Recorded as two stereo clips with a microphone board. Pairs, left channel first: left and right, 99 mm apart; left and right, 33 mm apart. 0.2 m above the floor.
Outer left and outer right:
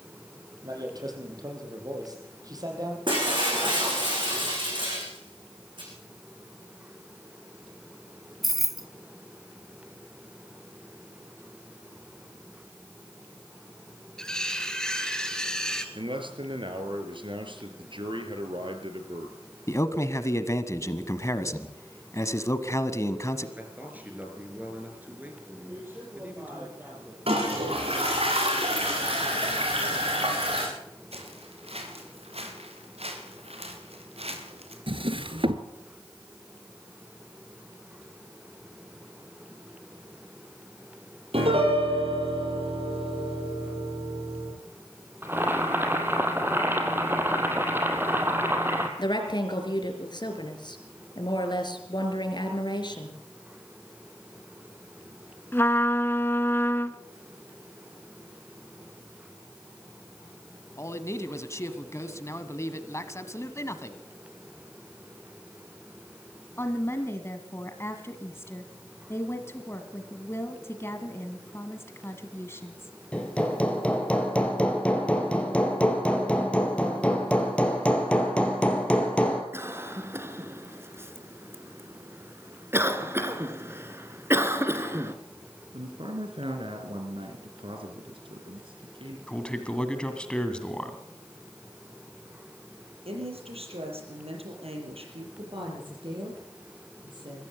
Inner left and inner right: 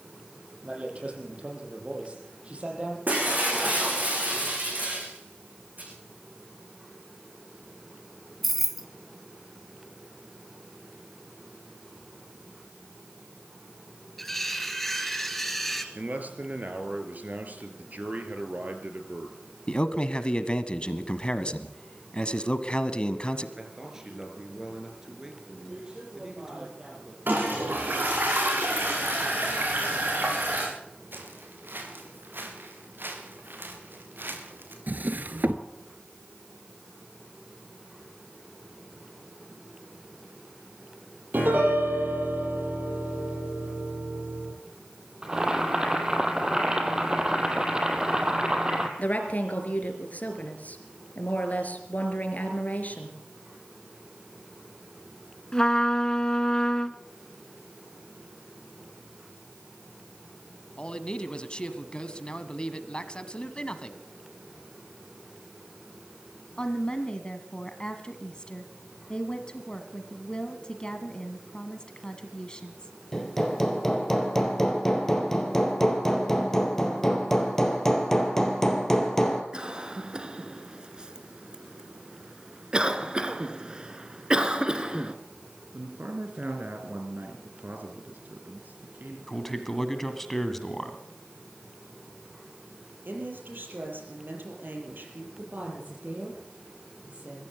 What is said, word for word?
not yet trusting the tone of her voice, she sat down. In less than an hour, it was announced that the jury had arrived at a verdict. The oak may have the advantage in the comparison, as his locality and consequence. I thought she loved me well enough to wait for me, but even to... The rectangle viewed it with soberness, and more or less wondering admiration. All it needed was a cheerful ghost, and now I believe it lacks absolutely nothing. On the Monday, therefore, after Easter, they went to work with a will to gather in the promised contributions. We'll take the luggage upstairs the while. In his distress and mental anguish, he goodbye, Ezekiel, he said.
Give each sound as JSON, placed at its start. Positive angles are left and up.
{"t": 0.6, "sound": "a man speaking", "side_deg": -40, "distance_m": 5.5}
{"t": 3.1, "sound": "breaking glass", "side_deg": -55, "distance_m": 9.0}
{"t": 8.4, "sound": "keys jangling", "side_deg": 0, "distance_m": 1.3}
{"t": 14.2, "sound": "cutlery clinking", "side_deg": 5, "distance_m": 2.0}
{"t": 15.9, "sound": "a man speaking", "side_deg": -55, "distance_m": 3.5}
{"t": 19.7, "sound": "a man speaking", "side_deg": 30, "distance_m": 1.2}
{"t": 23.6, "sound": "a man speaking", "side_deg": -15, "distance_m": 4.0}
{"t": 25.7, "sound": "a man speaking", "side_deg": -20, "distance_m": 5.5}
{"t": 27.3, "sound": "a toilet flushing", "side_deg": -70, "distance_m": 6.5}
{"t": 31.1, "sound": "footsteps", "side_deg": -80, "distance_m": 6.5}
{"t": 34.9, "sound": "a drawer", "side_deg": -65, "distance_m": 1.3}
{"t": 41.3, "sound": "a piano", "side_deg": -70, "distance_m": 7.0}
{"t": 45.2, "sound": "boiling", "side_deg": -20, "distance_m": 2.0}
{"t": 49.0, "sound": "a woman speaking", "side_deg": 45, "distance_m": 4.0}
{"t": 55.5, "sound": "a trumpet", "side_deg": 25, "distance_m": 0.6}
{"t": 60.8, "sound": "a man speaking", "side_deg": 30, "distance_m": 1.4}
{"t": 66.6, "sound": "a woman speaking", "side_deg": 25, "distance_m": 1.4}
{"t": 73.1, "sound": "hammering", "side_deg": 10, "distance_m": 2.5}
{"t": 79.5, "sound": "a cough", "side_deg": -25, "distance_m": 2.0}
{"t": 85.7, "sound": "a man speaking", "side_deg": -60, "distance_m": 2.5}
{"t": 89.3, "sound": "a man speaking", "side_deg": 10, "distance_m": 1.9}
{"t": 93.0, "sound": "a woman speaking", "side_deg": -75, "distance_m": 6.0}
{"t": 95.4, "sound": "a woman speaking", "side_deg": -55, "distance_m": 7.0}